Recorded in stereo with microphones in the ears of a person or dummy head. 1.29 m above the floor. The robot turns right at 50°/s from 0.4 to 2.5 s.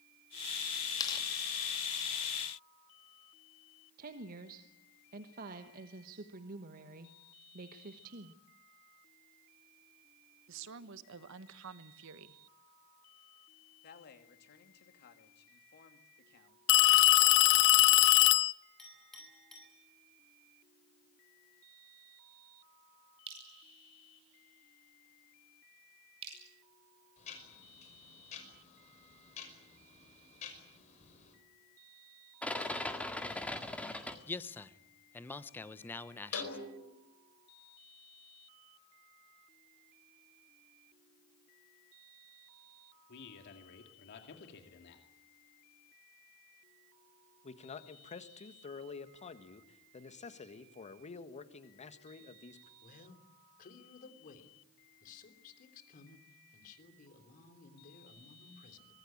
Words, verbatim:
Ten years and five as a supernumerary make fifteen. The storm was of uncommon fury. Valet, returning to the cottage, informed the Count. Yes, sire, and Moscow is now in ashes. We, at any rate, are not implicated in that. We cannot impress too thoroughly upon you the necessity for a real working mastery of these... Well, clear the way. The soap stick's coming, and she'll be along in there among them presently.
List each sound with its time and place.
1.0 s tearing paper: 20° left (ahead or behind), 2 m; by 1.3 s 35° left (ahead or behind), 2 m
4.0 s a woman speaking: 50° right (ahead or behind), 1.2 m
10.5 s a woman speaking: 70° right (ahead or behind), 1.3 m
13.8 s a man speaking: 55° left (ahead or behind), 2.5 m
16.7 s a phone ringing: 60° left (ahead or behind), 0.6 m
18.8 s a clink: centre (ahead or behind), 9 m
23.3 s dripping: 30° right (ahead or behind), 7.5 m
27.2 s ticking: 40° left (ahead or behind), 6 m
32.4 s a rattle: 5° left (ahead or behind), 1.7 m
34.3 s a man speaking: 15° left (ahead or behind), 1.1 m
36.3 s a snare drum: 75° left (ahead or behind), 5 m
43.1 s a man speaking: 60° left (ahead or behind), 2.5 m
47.4 s a man speaking: 40° left (ahead or behind), 1.6 m
52.8 s a man speaking: 45° left (ahead or behind), 3 m